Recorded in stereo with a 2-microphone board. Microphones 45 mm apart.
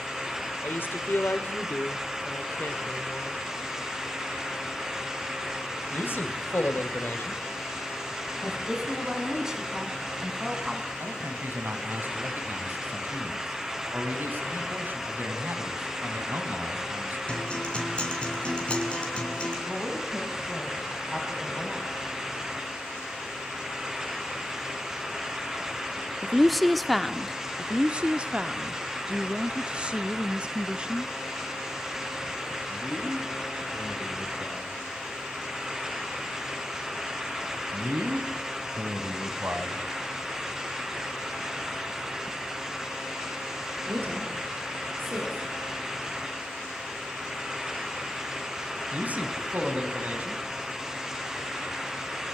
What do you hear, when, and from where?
0.6 s a woman speaking: 50° left (ahead or behind), 1.9 m
5.9 s a man speaking: 55° left (ahead or behind), 3 m
8.4 s a woman speaking: 10° right (ahead or behind), 5.5 m
11.0 s a man speaking: 50° right (ahead or behind), 4 m
17.3 s a guitar: 25° left (ahead or behind), 3.5 m
19.7 s a woman speaking: centre (ahead or behind), 3.5 m
26.2 s a woman speaking: centre (ahead or behind), 0.8 m
27.6 s a woman speaking: 25° right (ahead or behind), 0.7 m
32.7 s a man speaking: 25° right (ahead or behind), 7 m
37.7 s a man speaking: 50° right (ahead or behind), 3 m
43.9 s a woman speaking: 60° right (ahead or behind), 9.5 m
48.9 s a man speaking: 35° right (ahead or behind), 4 m